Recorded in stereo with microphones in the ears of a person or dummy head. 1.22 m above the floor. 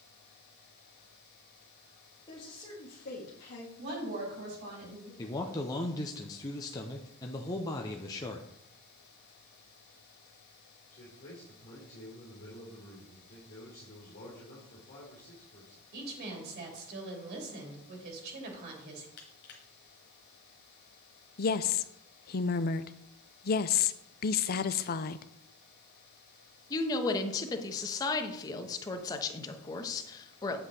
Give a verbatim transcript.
There's a certain fate pegged. One war correspondent who... They walked a long distance through the stomach and the whole body of the shark. She had placed the pine table in the middle of the room. They noticed that it was large enough for five or six persons. Each man sat still and listened, with his chin upon his... Yes, he murmured. Yes, be satisfied. You know what antipathy society feels toward such intercourse, or at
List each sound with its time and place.
2.3 s a woman speaking: 25° left (ahead or behind), 1.7 m; by 3.7 s 65° left (ahead or behind), 1.9 m
3.8 s a woman speaking: 50° right (ahead or behind), 6.5 m
5.2 s a man speaking: 20° left (ahead or behind), 0.7 m
10.9 s a man speaking: 40° left (ahead or behind), 3 m
15.9 s a woman speaking: 55° right (ahead or behind), 3 m
19.2 s crushing: 50° left (ahead or behind), 1.4 m
21.4 s a woman speaking: 50° left (ahead or behind), 0.5 m
26.7 s a woman speaking: 20° left (ahead or behind), 1.0 m